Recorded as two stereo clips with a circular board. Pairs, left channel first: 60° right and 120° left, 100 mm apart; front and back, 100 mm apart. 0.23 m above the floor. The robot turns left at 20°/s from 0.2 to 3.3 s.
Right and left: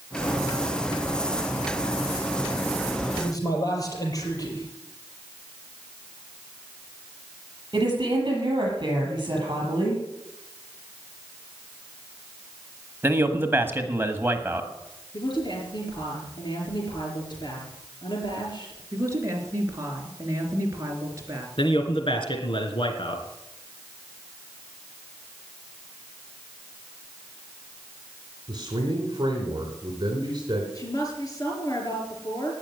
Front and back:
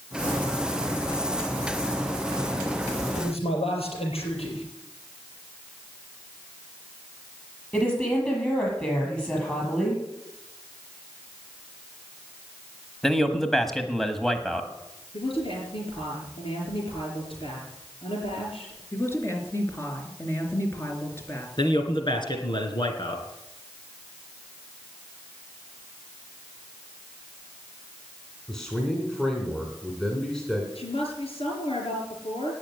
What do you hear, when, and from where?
3.1 s a man speaking: 5° right, 5 m
7.7 s a woman speaking: 75° left, 7 m
13.0 s a man speaking: 85° left, 1.5 m
15.1 s a woman speaking: 20° right, 5 m
18.9 s a woman speaking: 65° left, 3 m
21.6 s a man speaking: 35° right, 2.5 m
28.5 s a man speaking: 85° left, 2.5 m
30.8 s a woman speaking: 5° right, 5 m